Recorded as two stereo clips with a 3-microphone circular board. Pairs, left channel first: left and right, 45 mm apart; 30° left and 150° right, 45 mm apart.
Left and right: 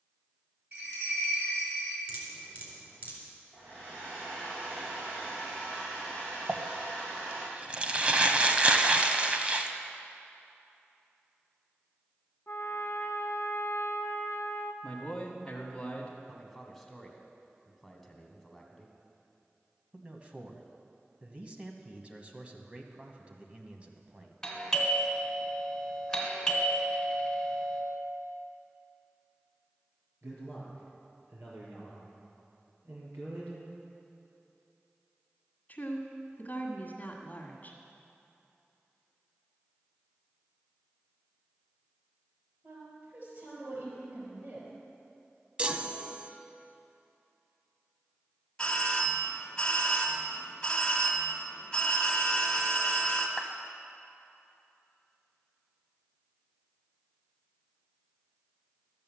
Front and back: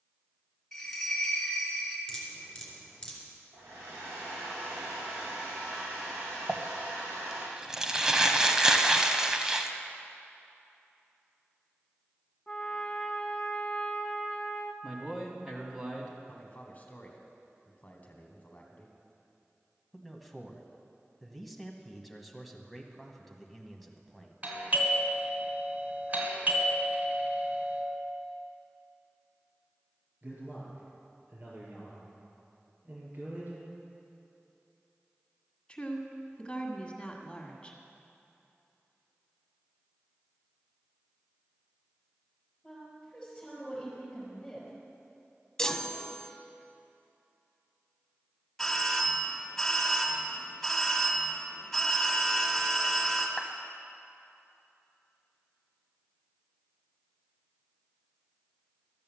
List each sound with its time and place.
0.7 s a bell: 55° right, 2.5 m
2.1 s dripping: 45° right, 3 m
3.5 s a hair dryer: 130° right, 3.5 m
6.5 s crumpling: 95° right, 0.7 m
12.5 s a trumpet: 90° left, 0.6 m
14.8 s a man speaking: 145° left, 1.4 m
16.3 s a man speaking: 5° left, 1.5 m
19.9 s a man speaking: 60° right, 1.1 m
24.4 s a doorbell: 170° left, 2 m
30.2 s a man speaking: 105° right, 4.5 m
35.7 s a woman speaking: 80° left, 1.4 m
42.6 s a woman speaking: 50° right, 5 m
45.6 s a chime: 40° right, 0.5 m
48.6 s a doorbell: 105° left, 1.5 m
53.4 s a clap: 35° right, 0.8 m